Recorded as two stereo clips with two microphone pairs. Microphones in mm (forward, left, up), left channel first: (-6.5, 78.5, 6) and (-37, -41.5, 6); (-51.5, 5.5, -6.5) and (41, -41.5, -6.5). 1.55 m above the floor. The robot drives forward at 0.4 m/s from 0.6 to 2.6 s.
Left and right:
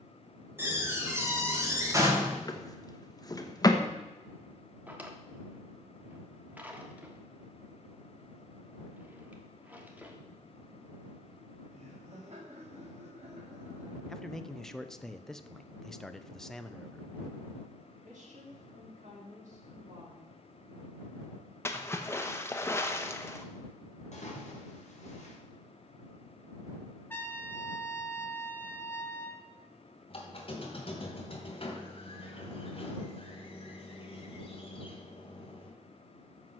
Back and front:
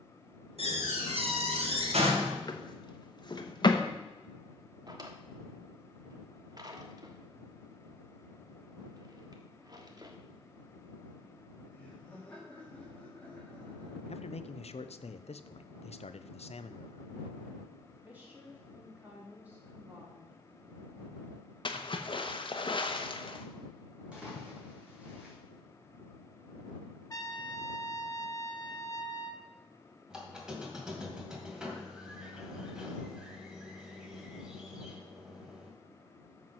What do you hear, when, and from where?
0.6 s a door slam: 30° right, 2.5 m; by 2.4 s 40° right, 2 m
2.5 s a drawer: 125° left, 1.1 m
4.9 s a drawer: 35° right, 1.2 m
11.7 s laughter: 130° right, 3.5 m
14.1 s a man speaking: 160° left, 0.6 m
18.0 s a woman speaking: 100° right, 3.5 m
21.6 s a splash: 140° left, 1.0 m
24.1 s a splash: 55° left, 4 m
27.1 s a trumpet: 135° left, 1.1 m
30.1 s a squeak: 55° left, 2 m